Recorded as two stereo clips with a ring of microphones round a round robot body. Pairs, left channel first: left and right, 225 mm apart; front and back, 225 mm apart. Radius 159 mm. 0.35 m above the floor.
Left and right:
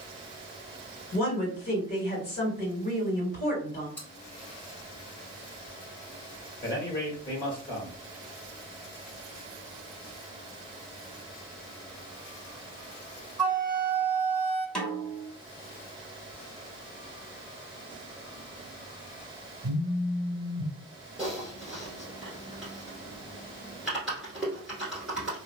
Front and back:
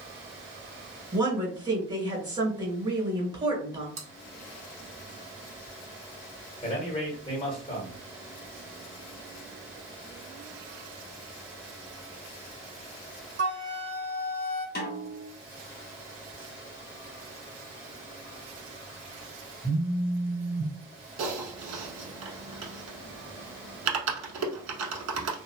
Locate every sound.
1.1 s a woman speaking: 115° left, 1.9 m
4.0 s chewing: 170° left, 1.1 m
6.6 s a man speaking: 45° left, 1.1 m
13.4 s a flute: 175° left, 1.6 m
14.8 s a snare drum: 5° left, 1.1 m
19.6 s a phone buzzing: 45° right, 0.9 m
21.2 s typing on a keyboard: straight behind, 0.9 m